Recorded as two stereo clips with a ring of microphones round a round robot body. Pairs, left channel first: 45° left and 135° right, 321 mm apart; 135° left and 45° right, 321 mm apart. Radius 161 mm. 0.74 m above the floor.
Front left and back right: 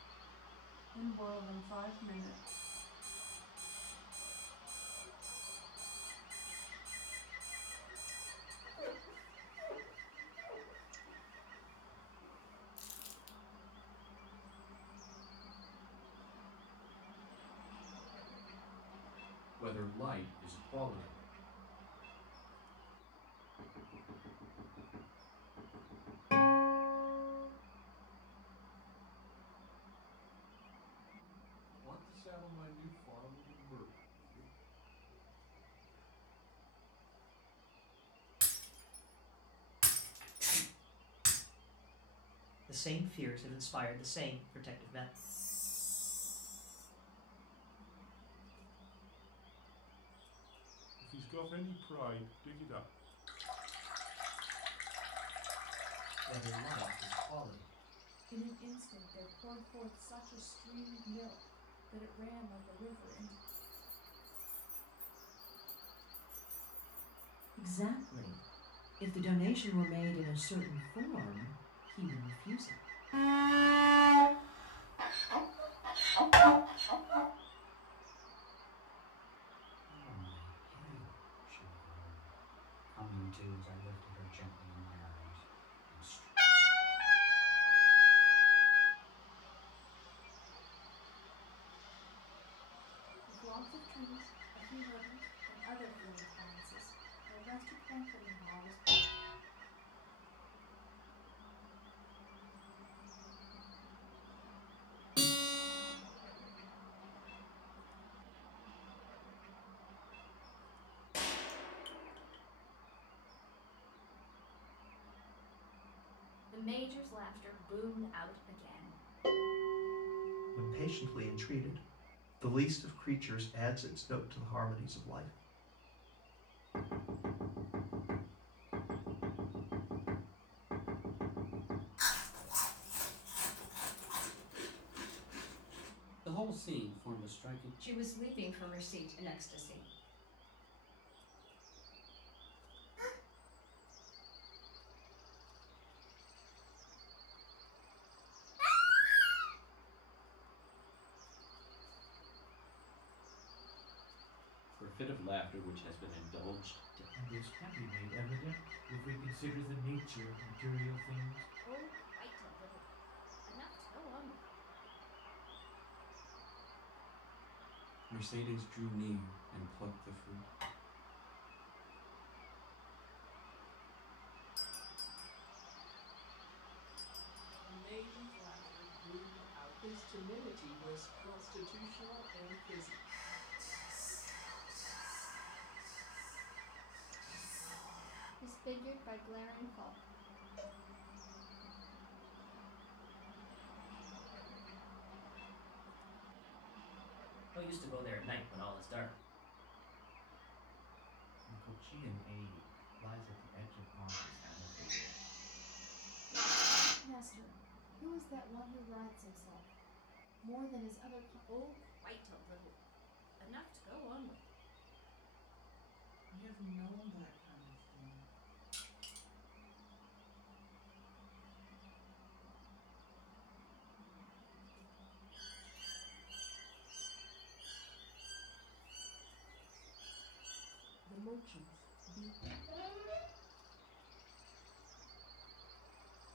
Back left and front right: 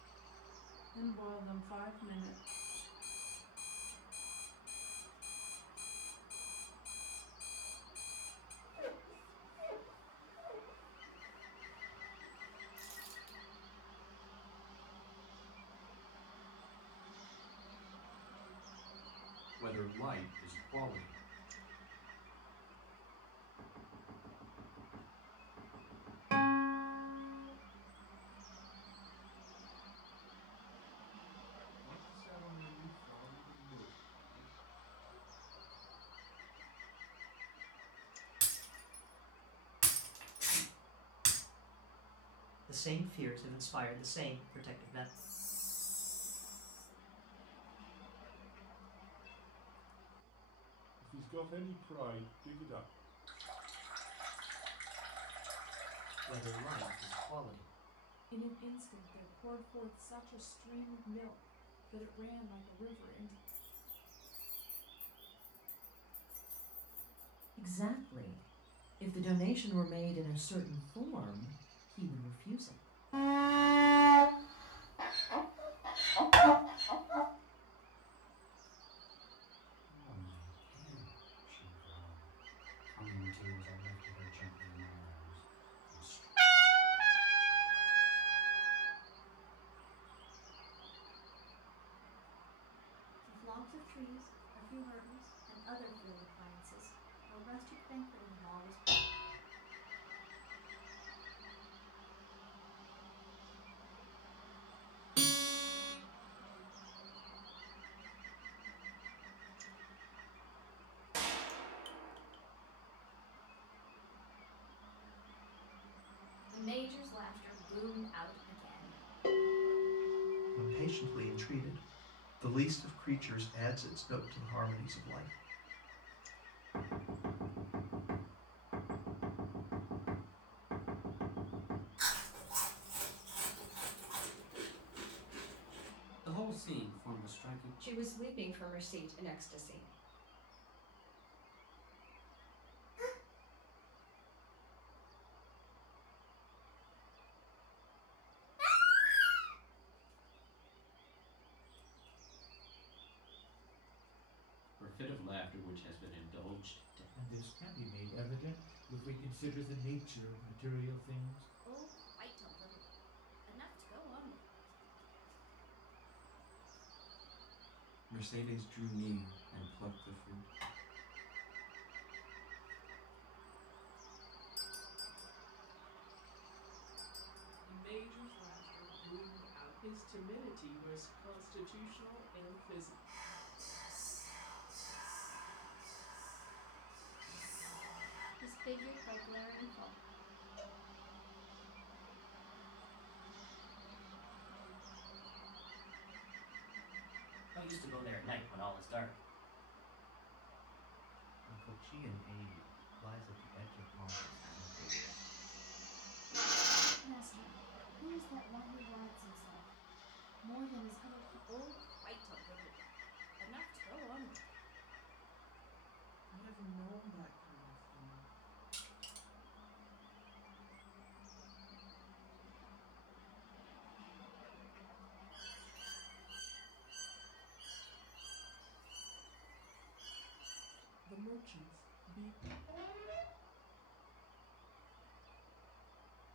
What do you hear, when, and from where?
0.9 s a woman speaking: 125° left, 1.9 m
2.5 s an alarm clock: straight behind, 1.4 m
8.6 s a squeak: 125° left, 0.8 m
12.8 s crumpling: 25° left, 0.5 m
19.6 s a man speaking: 125° left, 1.3 m
23.6 s knocking: 75° right, 1.2 m
26.3 s a guitar: 20° right, 0.8 m
31.8 s a man speaking: 120° left, 1.8 m
38.4 s breaking glass: 70° right, 1.1 m
40.4 s tape being pulled: 170° left, 1.6 m
42.7 s a man speaking: 45° right, 0.8 m
45.1 s a chime: 115° left, 0.8 m
51.0 s a man speaking: 25° left, 0.5 m
53.3 s a running tap: 30° left, 0.6 m
56.3 s a man speaking: 15° right, 1.1 m
58.3 s a woman speaking: 170° left, 0.8 m
63.5 s keys jangling: 120° left, 1.6 m
67.6 s a woman speaking: 60° left, 0.5 m
73.1 s a shout: 150° right, 0.7 m
76.3 s tapping: 5° right, 0.8 m
79.9 s a man speaking: 130° left, 1.3 m
86.4 s a trumpet: 20° right, 0.6 m
93.3 s a woman speaking: straight ahead, 0.8 m
98.9 s dishes clattering: 170° right, 1.2 m
105.2 s a guitar: 65° right, 0.9 m
111.1 s a gunshot: 20° right, 0.5 m
116.5 s a woman speaking: 130° left, 1.0 m
119.2 s a bell: 155° left, 1.8 m
120.5 s a man speaking: 120° left, 1.9 m
126.7 s knocking: 60° right, 0.9 m
132.0 s chewing: 25° left, 0.9 m
136.2 s a man speaking: 155° left, 0.9 m
137.8 s a woman speaking: 15° left, 1.1 m
143.0 s a gasp: 175° left, 1.1 m
148.6 s a baby crying: 110° left, 0.7 m
154.8 s a man speaking: 105° left, 1.3 m
157.2 s a man speaking: 145° left, 0.9 m
161.7 s a woman speaking: 40° right, 0.6 m
168.1 s a man speaking: 135° left, 1.0 m
170.6 s tapping: 90° left, 1.2 m
174.6 s a doorbell: 55° left, 1.3 m
177.7 s a woman speaking: 55° right, 0.8 m
179.8 s a woman speaking: 140° left, 0.9 m
183.1 s whispering: 50° right, 0.6 m
188.4 s a woman speaking: 120° left, 0.6 m
190.6 s a cowbell: 130° left, 1.6 m
197.6 s a man speaking: 125° left, 1.3 m
201.5 s a man speaking: 140° left, 1.8 m
204.1 s a drill: 150° left, 1.1 m
207.0 s a woman speaking: 85° right, 1.5 m
211.5 s a woman speaking: 135° right, 0.7 m
216.3 s a woman speaking: 115° right, 0.8 m
218.7 s crushing: 95° right, 1.3 m
225.3 s a bird: 85° right, 0.7 m
231.1 s a woman speaking: 65° right, 0.5 m
232.4 s a squeak: 100° right, 1.1 m